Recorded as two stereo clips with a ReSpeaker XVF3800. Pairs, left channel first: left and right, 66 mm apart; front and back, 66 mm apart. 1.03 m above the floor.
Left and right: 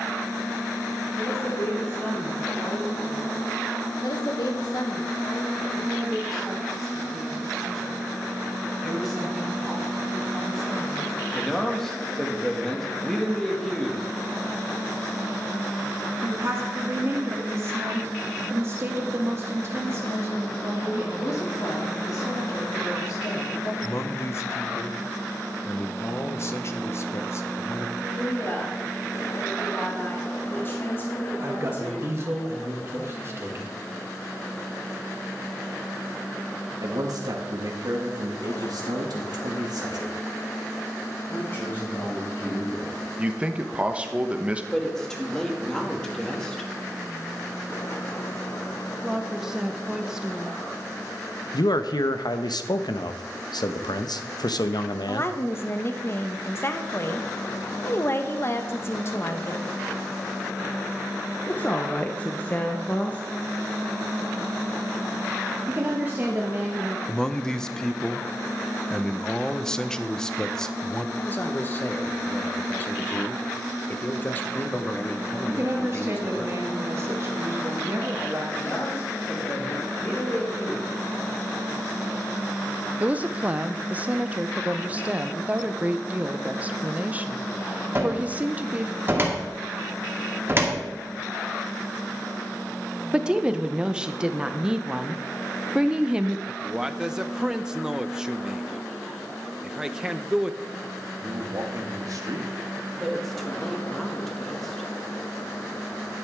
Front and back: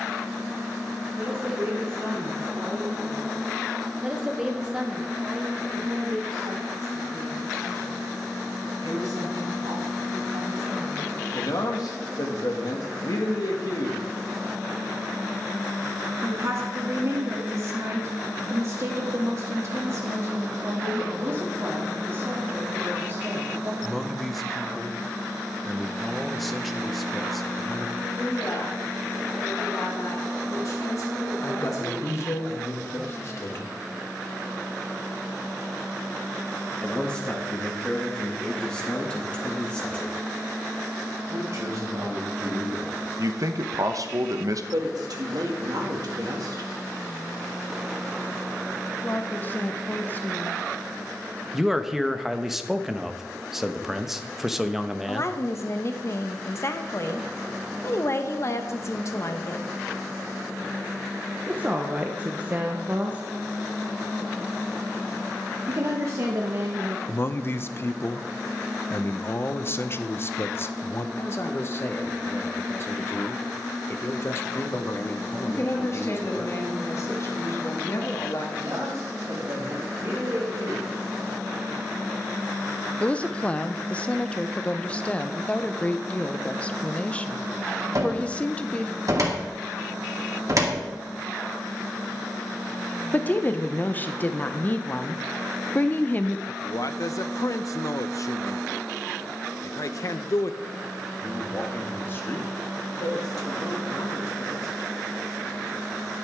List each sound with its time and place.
1.2 s a woman speaking: 120° left, 3.5 m; by 3.3 s 155° left, 5 m
4.0 s a woman speaking: 105° left, 1.7 m
5.7 s a woman speaking: straight behind, 5.5 m
11.3 s a man speaking: 5° left, 1.8 m
16.2 s a woman speaking: 140° right, 2.5 m
21.2 s a woman speaking: 125° left, 2.5 m
23.8 s a man speaking: 90° left, 0.9 m
28.0 s a woman speaking: 35° left, 2.5 m
31.4 s a man speaking: 45° right, 1.7 m
36.8 s a man speaking: 75° right, 1.6 m
41.3 s a man speaking: 145° left, 5.5 m
43.2 s a man speaking: 160° right, 0.8 m
44.7 s a woman speaking: 170° left, 1.9 m
49.0 s a woman speaking: 20° right, 0.7 m
51.5 s a man speaking: 95° left, 0.6 m
55.1 s a woman speaking: 40° left, 0.9 m
61.5 s a woman speaking: 135° left, 0.8 m
65.7 s a woman speaking: 150° right, 1.2 m
67.1 s a man speaking: 15° left, 0.5 m
71.2 s a man speaking: 35° left, 1.0 m
75.5 s a woman speaking: 45° right, 2 m
78.5 s a man speaking: 140° left, 6 m
83.0 s a woman speaking: 50° right, 0.6 m
88.0 s a cupboard door: 145° right, 1.9 m
93.1 s a woman speaking: 30° right, 0.6 m
96.5 s a man speaking: 15° right, 0.5 m
101.2 s a man speaking: 55° right, 1.5 m
103.0 s a woman speaking: straight ahead, 1.6 m